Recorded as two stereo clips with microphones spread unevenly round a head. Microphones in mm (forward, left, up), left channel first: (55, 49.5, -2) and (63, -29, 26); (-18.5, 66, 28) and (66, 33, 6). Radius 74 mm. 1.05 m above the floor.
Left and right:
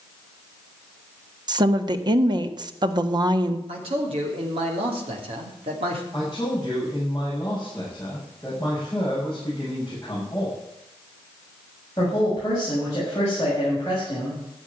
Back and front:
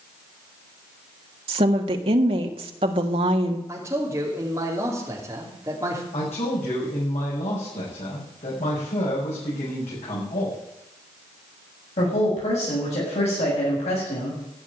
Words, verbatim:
Some of the inmates of the Lion. I told you in my last letter that my... I told you in my last letter that my fur was beginning to come off. Her whole person, which at first sight had impressed him,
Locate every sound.
1.5 s a woman speaking: 50° right, 1.6 m
3.7 s a man speaking: 90° right, 3 m
6.1 s a man speaking: 175° left, 7.5 m
12.0 s a man speaking: 160° left, 7 m